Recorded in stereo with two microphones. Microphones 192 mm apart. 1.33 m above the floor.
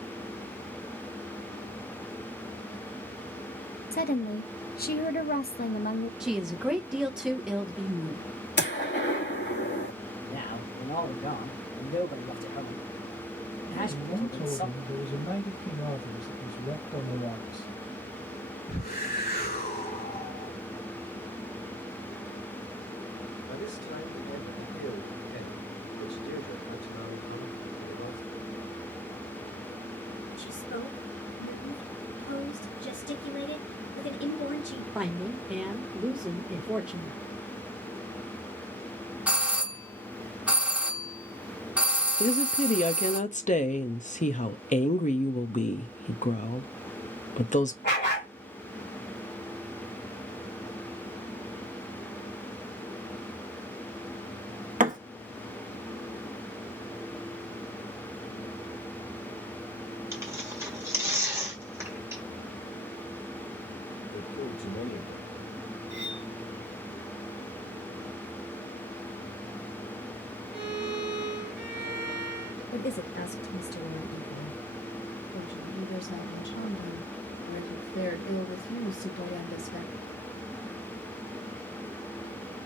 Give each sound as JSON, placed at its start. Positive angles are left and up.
{"t": 3.9, "sound": "a woman speaking", "side_deg": 55, "distance_m": 0.6}
{"t": 6.2, "sound": "a woman speaking", "side_deg": -5, "distance_m": 1.1}
{"t": 8.6, "sound": "a gunshot", "side_deg": 65, "distance_m": 2.0}
{"t": 10.2, "sound": "a man speaking", "side_deg": 50, "distance_m": 1.5}
{"t": 13.7, "sound": "a man speaking", "side_deg": 25, "distance_m": 1.7}
{"t": 18.7, "sound": "a whoosh", "side_deg": 50, "distance_m": 2.5}
{"t": 23.5, "sound": "a man speaking", "side_deg": 80, "distance_m": 2.5}
{"t": 30.4, "sound": "a woman speaking", "side_deg": 80, "distance_m": 1.5}
{"t": 35.0, "sound": "a woman speaking", "side_deg": -5, "distance_m": 1.4}
{"t": 39.3, "sound": "a doorbell", "side_deg": -5, "distance_m": 0.6}
{"t": 42.2, "sound": "a woman speaking", "side_deg": 40, "distance_m": 0.5}
{"t": 47.8, "sound": "a dog barking", "side_deg": 65, "distance_m": 2.5}
{"t": 54.8, "sound": "a thud", "side_deg": -45, "distance_m": 0.8}
{"t": 60.1, "sound": "tearing paper", "side_deg": -15, "distance_m": 1.6}
{"t": 64.1, "sound": "a man speaking", "side_deg": 85, "distance_m": 1.8}
{"t": 65.9, "sound": "cutlery clinking", "side_deg": 70, "distance_m": 3.0}
{"t": 70.5, "sound": "a violin", "side_deg": 55, "distance_m": 2.0}
{"t": 72.7, "sound": "a woman speaking", "side_deg": 60, "distance_m": 1.3}
{"t": 75.3, "sound": "a woman speaking", "side_deg": 80, "distance_m": 2.5}